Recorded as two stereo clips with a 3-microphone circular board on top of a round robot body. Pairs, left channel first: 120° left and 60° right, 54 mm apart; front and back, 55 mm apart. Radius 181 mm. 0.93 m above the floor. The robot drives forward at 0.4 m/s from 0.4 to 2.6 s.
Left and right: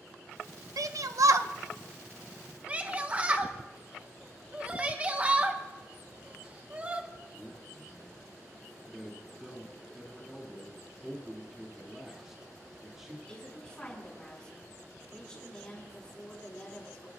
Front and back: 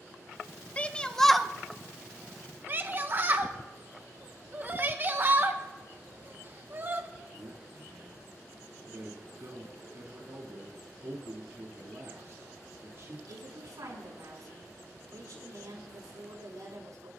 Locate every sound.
0.8 s a shout: 65° right, 0.8 m; by 7.1 s 125° right, 0.9 m
7.3 s a man speaking: 145° right, 2.5 m
13.3 s a woman speaking: 165° right, 6.5 m